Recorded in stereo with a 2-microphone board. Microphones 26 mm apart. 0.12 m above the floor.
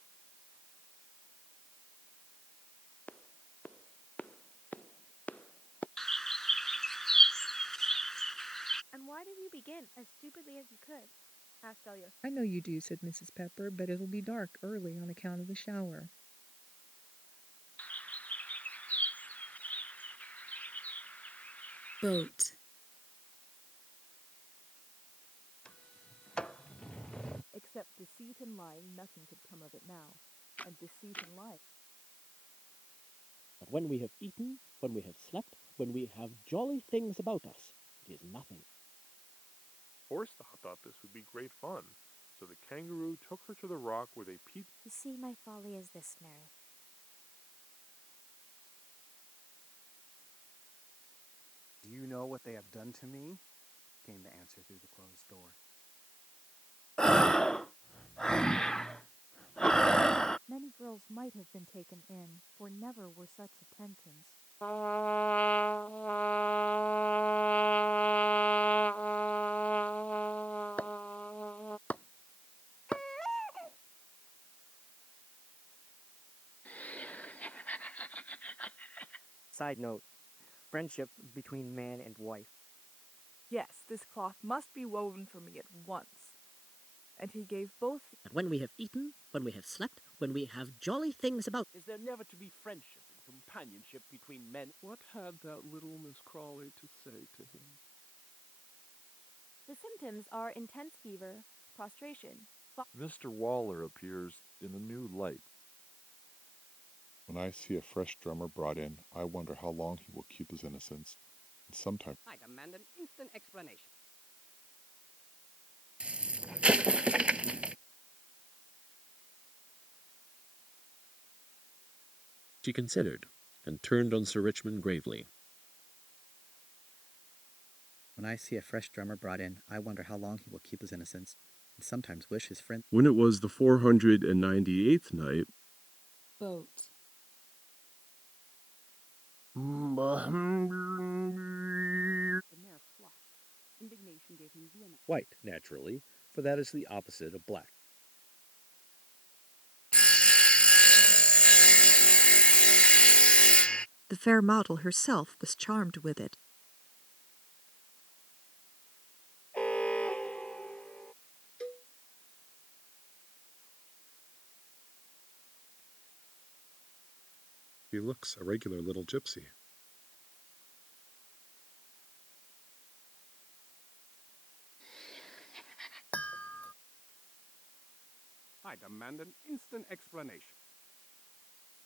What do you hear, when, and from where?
3.1 s a clap: 85° left
6.0 s a bird: 20° left (ahead or behind)
8.9 s a woman speaking: 75° left (ahead or behind)
12.2 s a woman speaking: 45° left (ahead or behind)
17.8 s a bird: 75° left (ahead or behind)
22.0 s a woman speaking: 5° right (ahead or behind)
25.6 s a sliding door: 40° left (ahead or behind)
27.5 s a woman speaking: 75° left (ahead or behind)
30.6 s a camera shutter: 85° left
33.6 s a man speaking: 50° left (ahead or behind)
40.1 s a man speaking: 60° left (ahead or behind)
44.9 s a woman speaking: 10° left (ahead or behind)
51.8 s a man speaking: 35° left (ahead or behind)
57.0 s a gasp: 35° left (ahead or behind)
60.5 s a woman speaking: 20° left (ahead or behind)
64.6 s a trumpet: 70° left (ahead or behind)
70.8 s chopping: 70° left (ahead or behind)
72.9 s a baby crying: 25° left (ahead or behind)
76.7 s laughter: 80° left
79.5 s a man speaking: 40° left (ahead or behind)
83.5 s a woman speaking: 20° left (ahead or behind)
88.2 s a man speaking: centre (ahead or behind)
91.7 s a man speaking: 70° left (ahead or behind)
94.8 s a woman speaking: 70° left (ahead or behind)
99.7 s a woman speaking: 80° left
102.9 s a man speaking: 80° left
107.3 s a man speaking: 50° left (ahead or behind)
112.3 s a man speaking: 25° left (ahead or behind)
116.0 s an explosion: 55° right (ahead or behind)
122.6 s a man speaking: centre (ahead or behind)
128.2 s a man speaking: 10° right (ahead or behind)
132.9 s a man speaking: 10° right (ahead or behind)
136.4 s a woman speaking: 55° left (ahead or behind)
139.6 s singing: 65° right (ahead or behind)
142.5 s a woman speaking: 60° left (ahead or behind)
145.1 s a man speaking: 20° left (ahead or behind)
149.9 s sawing: 50° left (ahead or behind)
154.1 s a woman speaking: 20° left (ahead or behind)
159.5 s an alarm: 50° left (ahead or behind)
161.6 s a cowbell: 40° left (ahead or behind)
167.9 s a man speaking: 20° right (ahead or behind)
174.8 s laughter: 25° left (ahead or behind)
176.1 s a chime: 60° left (ahead or behind)
178.6 s a man speaking: 30° left (ahead or behind)